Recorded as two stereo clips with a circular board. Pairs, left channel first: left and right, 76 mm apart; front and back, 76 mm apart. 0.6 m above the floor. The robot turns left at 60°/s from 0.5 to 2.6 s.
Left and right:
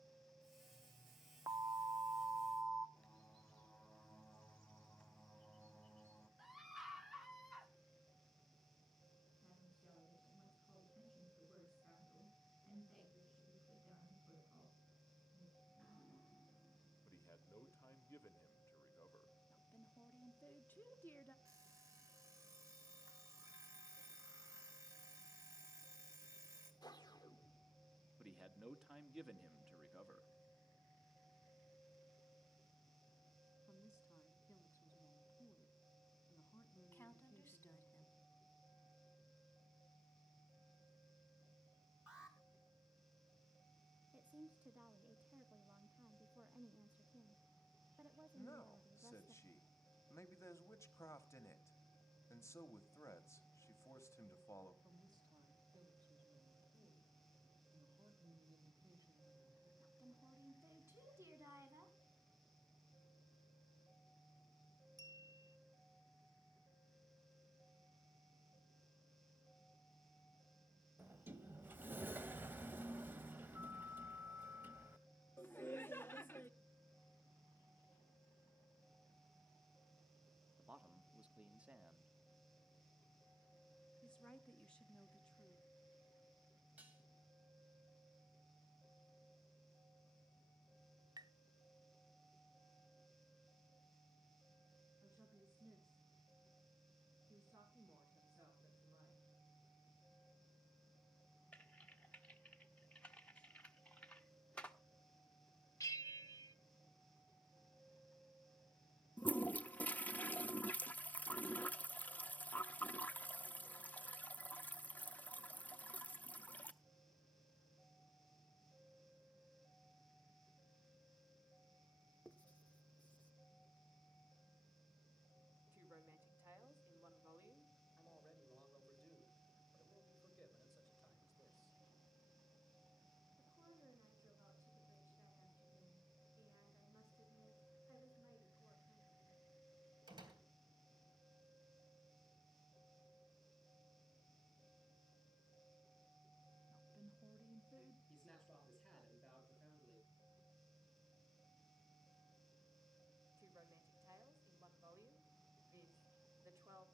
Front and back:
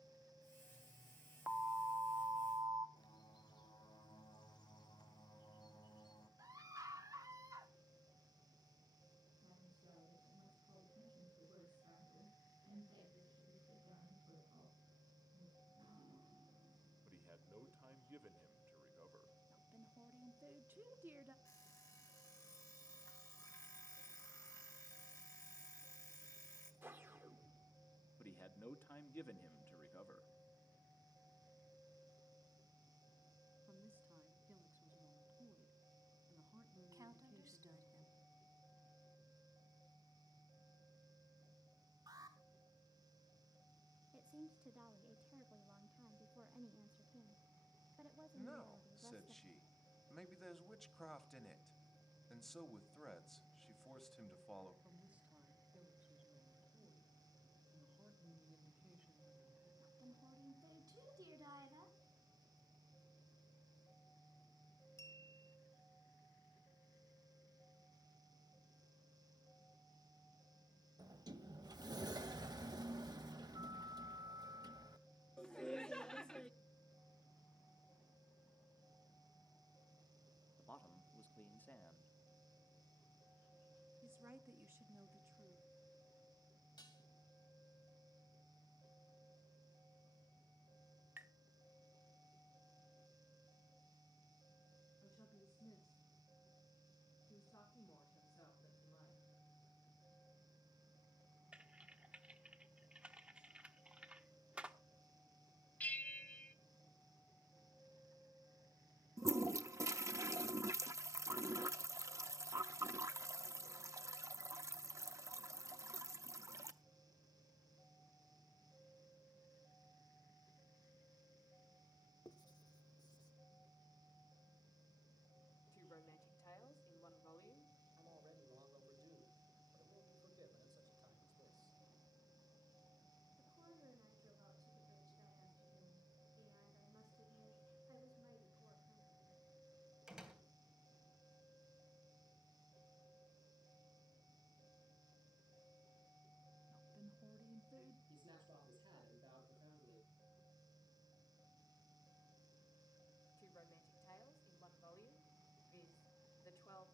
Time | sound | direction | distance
1.5 | an alarm | 105° right | 1.0 m
3.0 | a bird | 15° left | 2 m
6.4 | a scream | 175° right | 1.5 m
9.4 | a woman speaking | straight behind | 8 m
15.7 | dripping | 175° right | 10 m
17.1 | a man speaking | 135° left | 1.0 m
19.5 | a woman speaking | 135° left | 0.8 m
21.4 | an alarm clock | 45° right | 1.4 m
26.8 | a whoosh | 120° left | 0.6 m
28.2 | a man speaking | 10° right | 0.9 m
33.7 | a woman speaking | 135° left | 1.4 m
36.8 | a woman speaking | 155° left | 1.7 m
42.1 | an alarm | 165° right | 3.5 m
44.1 | a woman speaking | 130° right | 0.9 m
48.4 | a man speaking | 85° left | 1.1 m
54.8 | a woman speaking | 110° right | 2.5 m
59.8 | a woman speaking | 145° right | 4.5 m
65.0 | a clink | 50° right | 0.7 m
71.0 | a sliding door | 155° right | 0.7 m
75.4 | laughter | 70° left | 0.6 m
80.6 | a man speaking | 35° right | 0.7 m
84.0 | a woman speaking | 160° left | 0.7 m
86.8 | dishes clattering | 20° right | 2 m
91.2 | tapping | 115° right | 0.5 m
95.0 | a woman speaking | 45° right | 5.5 m
101.5 | typing on a keyboard | 140° left | 1.0 m
105.8 | a bell | 65° left | 0.7 m
109.2 | a toilet flushing | 155° left | 0.5 m
122.2 | writing | 20° left | 0.9 m
125.7 | a woman speaking | 30° right | 2 m
128.0 | a man speaking | straight behind | 3 m
133.4 | a woman speaking | 145° right | 7 m
140.1 | a door slam | 100° right | 3 m
146.7 | a woman speaking | 150° right | 1.2 m
148.1 | a man speaking | 175° left | 7.5 m
153.4 | a woman speaking | 40° right | 2.5 m